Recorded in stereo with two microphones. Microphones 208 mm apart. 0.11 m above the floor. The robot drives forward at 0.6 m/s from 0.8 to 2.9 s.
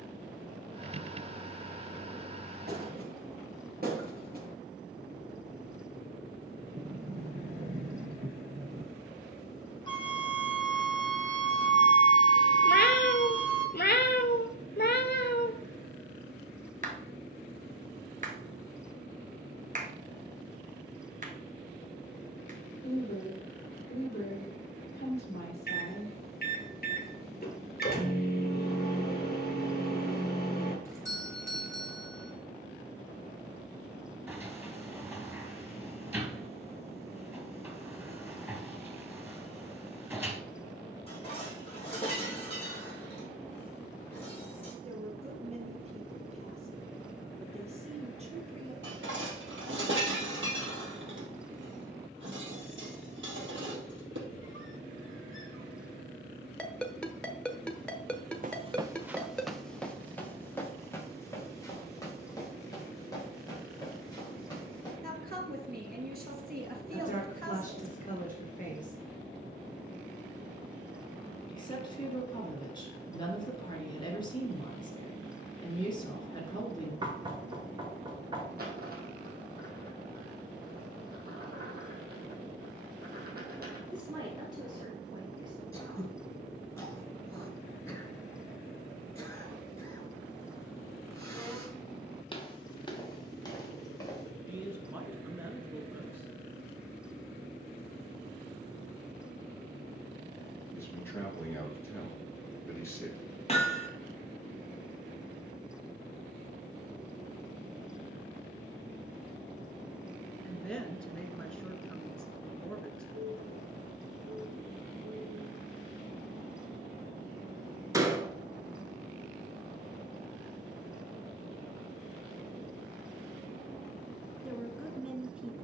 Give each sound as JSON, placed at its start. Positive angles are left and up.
{"t": 2.7, "sound": "a thud", "side_deg": -50, "distance_m": 2.5}
{"t": 6.7, "sound": "a sliding door", "side_deg": -50, "distance_m": 3.0}
{"t": 9.9, "sound": "a flute", "side_deg": 25, "distance_m": 1.5}
{"t": 12.7, "sound": "a cat meowing", "side_deg": 50, "distance_m": 0.6}
{"t": 16.8, "sound": "a clap", "side_deg": -40, "distance_m": 1.5}
{"t": 22.8, "sound": "a woman speaking", "side_deg": 50, "distance_m": 2.5}
{"t": 25.7, "sound": "a microwave", "side_deg": 45, "distance_m": 1.8}
{"t": 30.9, "sound": "a doorbell", "side_deg": -15, "distance_m": 1.8}
{"t": 34.3, "sound": "a sliding door", "side_deg": -10, "distance_m": 1.2}
{"t": 41.1, "sound": "dishes clattering", "side_deg": 25, "distance_m": 3.5}
{"t": 44.8, "sound": "a woman speaking", "side_deg": -30, "distance_m": 2.0}
{"t": 48.8, "sound": "dishes clattering", "side_deg": -65, "distance_m": 2.5}
{"t": 54.3, "sound": "a squeak", "side_deg": -75, "distance_m": 2.5}
{"t": 56.6, "sound": "a ringtone", "side_deg": 5, "distance_m": 0.8}
{"t": 58.4, "sound": "running footsteps", "side_deg": -40, "distance_m": 0.5}
{"t": 65.0, "sound": "a woman speaking", "side_deg": -50, "distance_m": 1.8}
{"t": 66.9, "sound": "a woman speaking", "side_deg": 40, "distance_m": 2.5}
{"t": 71.5, "sound": "a woman speaking", "side_deg": 20, "distance_m": 1.9}
{"t": 77.0, "sound": "knocking", "side_deg": -20, "distance_m": 1.4}
{"t": 78.6, "sound": "a dropped coin", "side_deg": -45, "distance_m": 1.7}
{"t": 83.9, "sound": "a woman speaking", "side_deg": -20, "distance_m": 2.0}
{"t": 85.7, "sound": "throat clearing", "side_deg": 15, "distance_m": 1.7}
{"t": 92.3, "sound": "footsteps", "side_deg": 25, "distance_m": 1.7}
{"t": 94.5, "sound": "a man speaking", "side_deg": -10, "distance_m": 1.0}
{"t": 100.7, "sound": "a man speaking", "side_deg": 15, "distance_m": 3.5}
{"t": 103.5, "sound": "hammering", "side_deg": 30, "distance_m": 1.4}
{"t": 110.4, "sound": "a woman speaking", "side_deg": 5, "distance_m": 1.1}
{"t": 113.1, "sound": "a bird", "side_deg": -50, "distance_m": 3.0}
{"t": 117.9, "sound": "a door slam", "side_deg": -15, "distance_m": 0.9}
{"t": 124.4, "sound": "a woman speaking", "side_deg": -5, "distance_m": 1.2}